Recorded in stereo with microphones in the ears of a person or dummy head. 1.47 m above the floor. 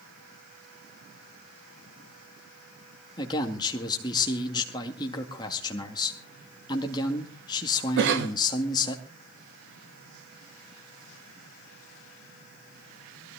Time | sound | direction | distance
3.2 | a man speaking | 25° left (ahead or behind) | 2 m
8.0 | a cough | 60° right (ahead or behind) | 1.6 m